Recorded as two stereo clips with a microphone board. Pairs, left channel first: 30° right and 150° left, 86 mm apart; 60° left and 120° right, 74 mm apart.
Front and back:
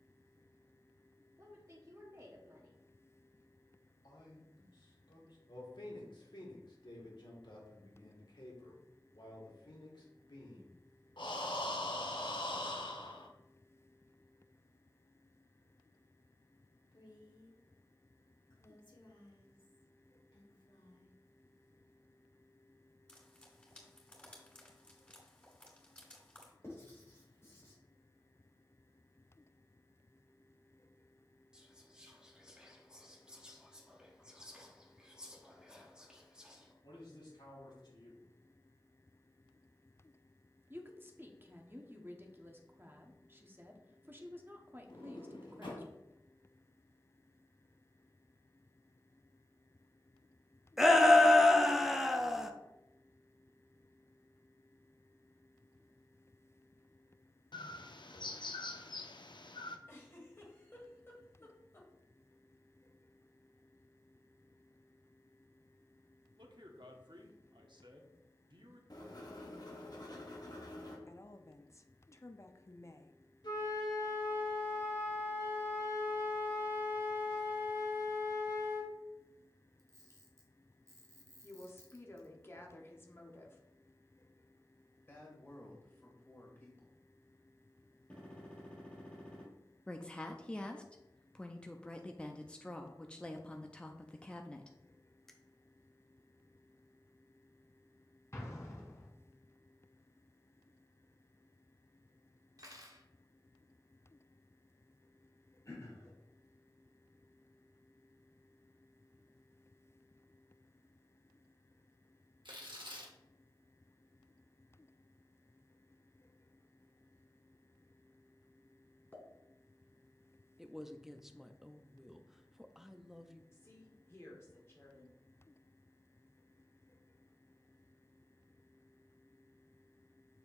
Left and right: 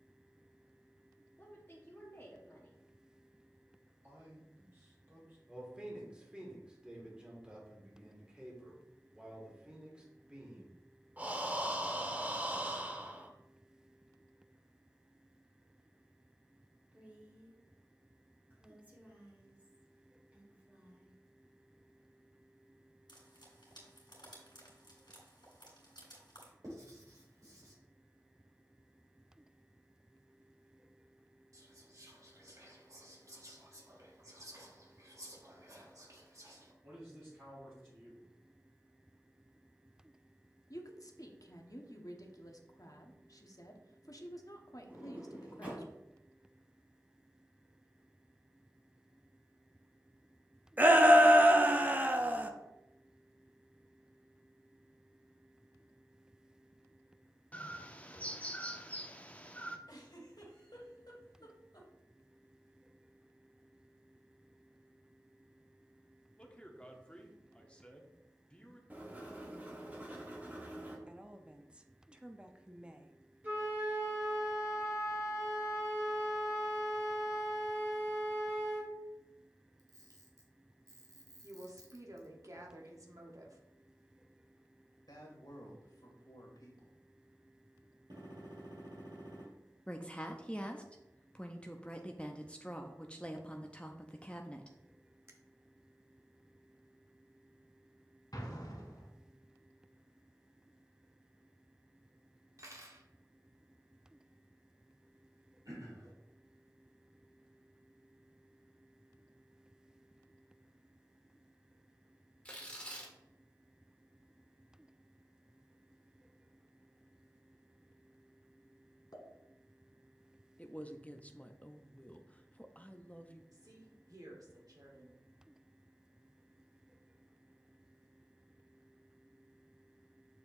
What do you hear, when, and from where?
1.4 s a woman speaking: 110° left, 1.1 m
4.0 s a man speaking: 60° right, 4 m
5.5 s a man speaking: 45° right, 2 m
11.2 s breathing: 50° right, 0.9 m
16.9 s a woman speaking: 50° right, 3 m
23.1 s frying: 45° left, 2.5 m
26.6 s writing: 85° right, 3 m
31.5 s whispering: 130° right, 1.6 m
36.8 s a man speaking: 60° right, 3.5 m
40.7 s a woman speaking: 90° left, 1.0 m
44.9 s a sliding door: 50° right, 2 m
50.8 s a shout: 130° right, 0.7 m
57.5 s a bird: 10° right, 0.6 m
59.9 s a giggle: 35° left, 1.8 m
66.4 s a man speaking: 135° left, 1.1 m
68.9 s writing: 55° right, 1.4 m
71.1 s a woman speaking: 50° right, 0.6 m
73.4 s a flute: 55° right, 3 m
79.8 s a camera shutter: 155° right, 1.5 m
81.4 s a woman speaking: 85° right, 1.2 m
85.1 s a man speaking: 35° left, 2.5 m
88.1 s a gunshot: 105° right, 3.5 m
89.9 s a woman speaking: 20° left, 0.5 m
95.3 s a finger snap: 110° right, 0.8 m
98.3 s an explosion: 30° left, 1.9 m
102.6 s cutlery clinking: 165° right, 1.0 m
105.7 s throat clearing: 80° right, 3.5 m
112.5 s tearing paper: 135° left, 1.5 m
119.1 s a pop: 40° left, 1.2 m
120.6 s a man speaking: 75° left, 0.5 m
123.5 s a woman speaking: 85° right, 1.5 m